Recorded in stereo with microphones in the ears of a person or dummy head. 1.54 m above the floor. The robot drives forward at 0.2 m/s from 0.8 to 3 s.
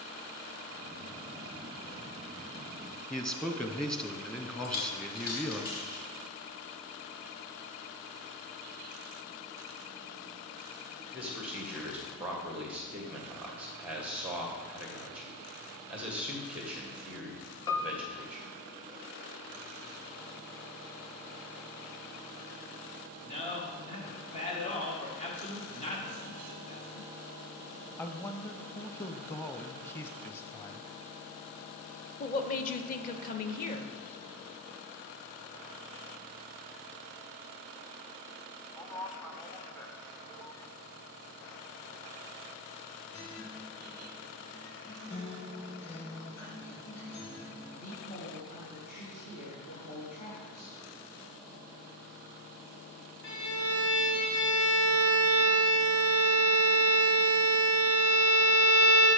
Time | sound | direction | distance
3.1 | a man speaking | 5° left (ahead or behind) | 0.7 m
4.6 | a dropped coin | 50° left (ahead or behind) | 1.7 m
11.1 | a man speaking | 5° right (ahead or behind) | 1.5 m
17.7 | a piano | 20° left (ahead or behind) | 0.6 m
23.2 | a man speaking | 30° left (ahead or behind) | 1.6 m
28.0 | a man speaking | 10° left (ahead or behind) | 0.6 m
32.2 | a woman speaking | 45° left (ahead or behind) | 0.7 m
38.8 | a man speaking | 5° left (ahead or behind) | 0.7 m
43.1 | a guitar | 35° left (ahead or behind) | 3.5 m
47.8 | a woman speaking | 40° left (ahead or behind) | 1.8 m
53.2 | a violin | 65° left (ahead or behind) | 3 m